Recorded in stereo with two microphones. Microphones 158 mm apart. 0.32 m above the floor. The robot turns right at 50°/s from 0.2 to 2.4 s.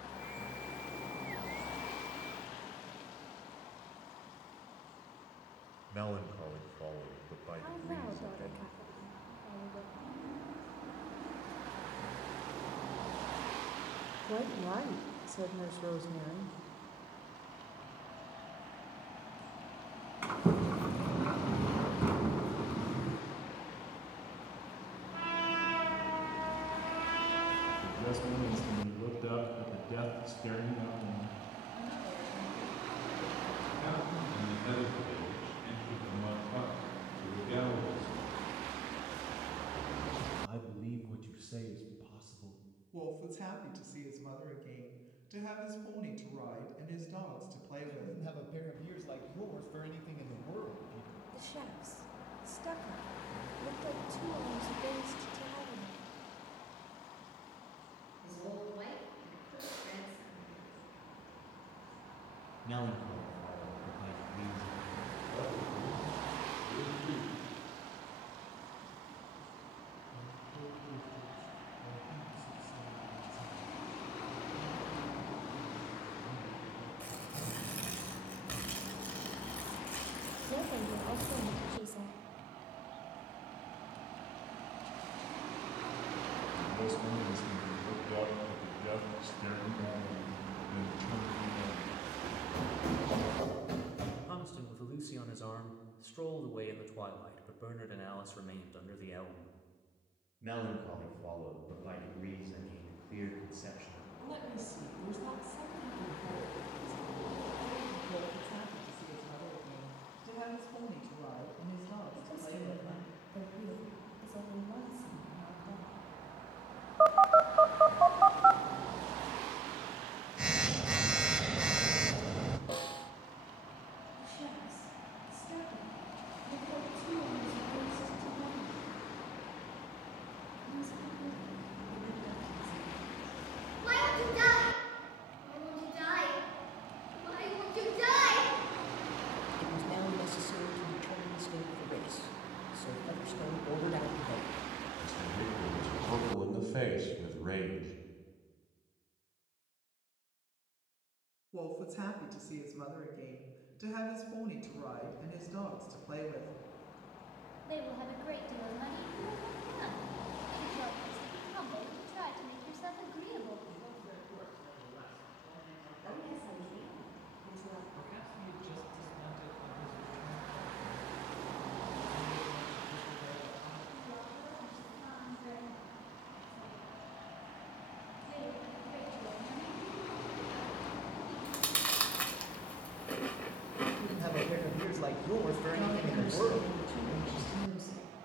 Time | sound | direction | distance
5.9 | a man speaking | 20° right (ahead or behind) | 1.1 m
7.6 | a woman speaking | 20° right (ahead or behind) | 0.9 m
9.9 | a splash | 70° right (ahead or behind) | 7 m
14.2 | a woman speaking | 25° right (ahead or behind) | 0.9 m
20.2 | a sliding door | 15° right (ahead or behind) | 0.9 m
25.1 | a trumpet | 40° right (ahead or behind) | 6 m
27.8 | a man speaking | 25° left (ahead or behind) | 2.5 m
31.7 | a woman speaking | 70° right (ahead or behind) | 6 m
33.7 | a man speaking | 75° right (ahead or behind) | 8 m
40.4 | a man speaking | 5° right (ahead or behind) | 1.5 m
42.9 | a woman speaking | 55° right (ahead or behind) | 2 m
47.9 | a man speaking | 45° left (ahead or behind) | 1.1 m
51.3 | a woman speaking | 20° right (ahead or behind) | 0.8 m
58.2 | a woman speaking | 80° right | 5.5 m
59.6 | a gunshot | 30° right (ahead or behind) | 5.5 m
62.6 | a man speaking | 45° left (ahead or behind) | 2.5 m
65.3 | a man speaking | 75° right (ahead or behind) | 6.5 m
70.1 | a man speaking | 65° left (ahead or behind) | 2.5 m
77.0 | tearing paper | 10° left (ahead or behind) | 1.1 m
80.5 | a woman speaking | 30° right (ahead or behind) | 1.0 m
86.5 | a man speaking | 35° right (ahead or behind) | 1.9 m
92.2 | running footsteps | 80° right | 6.5 m
94.3 | a man speaking | 15° left (ahead or behind) | 1.5 m
100.4 | a man speaking | 60° right (ahead or behind) | 4.5 m
104.2 | a woman speaking | 40° right (ahead or behind) | 2.5 m
108.1 | a woman speaking | 30° left (ahead or behind) | 2 m
112.1 | a woman speaking | 20° right (ahead or behind) | 1.9 m
117.0 | a phone buzzing | 5° right (ahead or behind) | 0.6 m
122.7 | a snare drum | 30° left (ahead or behind) | 0.6 m
124.2 | a woman speaking | 45° right (ahead or behind) | 6 m
130.7 | a woman speaking | 70° right (ahead or behind) | 3.5 m
133.8 | a shout | 15° right (ahead or behind) | 4.5 m
139.6 | a man speaking | 55° left (ahead or behind) | 1.4 m
145.0 | a man speaking | 25° right (ahead or behind) | 2.5 m
151.5 | a woman speaking | 20° right (ahead or behind) | 3 m
157.7 | a woman speaking | 20° right (ahead or behind) | 2 m
163.7 | a man speaking | 15° right (ahead or behind) | 4.5 m
166.0 | a woman speaking | 40° right (ahead or behind) | 6.5 m
167.9 | a man speaking | 65° right (ahead or behind) | 3 m
173.9 | a woman speaking | 75° right (ahead or behind) | 6 m
178.2 | a woman speaking | 20° right (ahead or behind) | 3.5 m
181.4 | chewing | 10° left (ahead or behind) | 0.5 m
183.9 | a man speaking | 15° right (ahead or behind) | 1.5 m
185.7 | a woman speaking | 65° right (ahead or behind) | 4 m